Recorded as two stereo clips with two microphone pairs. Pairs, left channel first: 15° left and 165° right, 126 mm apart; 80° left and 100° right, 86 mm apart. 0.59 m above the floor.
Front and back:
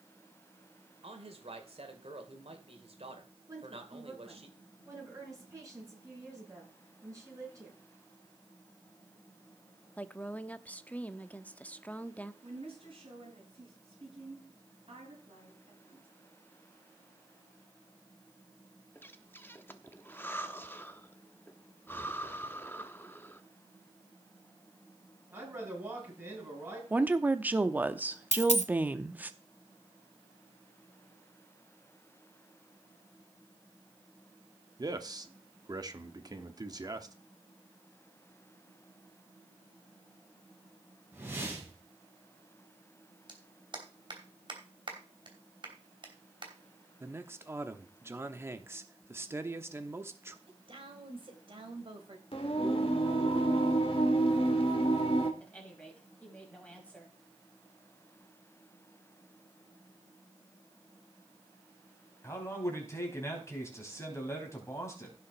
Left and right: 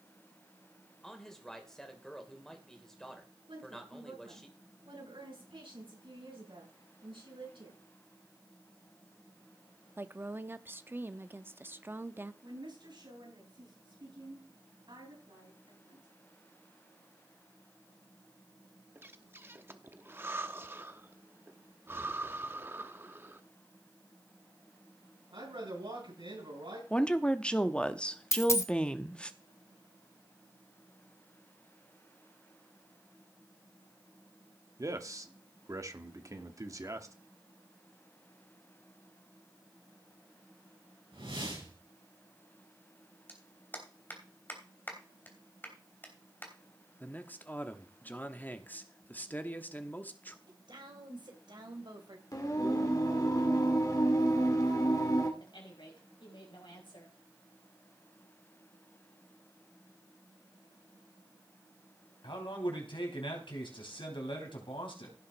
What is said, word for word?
On his right sat a girl who might be his daughter, for not only was she one of Ernest's patients a few years ago, when she lived here. Like rowing upstream against a strong damp. When Mister Showa had ceased speaking, I replied. I'd rather walk at the end of a right. Wonder where Jill was. Jill Bain. Yes, Gresham became enthusiastic. The next autumn, John Hanks, the steadiest and most... Tr sit down, sit down, Beaufort. At any rate, he made no answer. How long would it take in that case to send a letter to Boston?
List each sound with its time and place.
1.0 s a man speaking: 165° left, 2 m
3.5 s a woman speaking: 100° right, 6 m
10.0 s a woman speaking: 60° right, 0.6 m
12.4 s a woman speaking: 125° right, 10 m
18.9 s breathing: 55° right, 0.8 m
25.3 s a man speaking: 95° right, 9.5 m
26.9 s a woman speaking: 145° left, 0.7 m
28.3 s a dropped coin: 25° left, 0.9 m
34.8 s a man speaking: 125° right, 1.1 m
41.1 s a whoosh: 95° right, 8.5 m
43.3 s a clap: 145° left, 3 m
47.0 s a man speaking: 140° left, 1.0 m
50.5 s a woman speaking: 125° right, 3 m
52.3 s singing: 45° left, 2 m
55.4 s a woman speaking: 95° left, 4.5 m
62.2 s a man speaking: 80° left, 4 m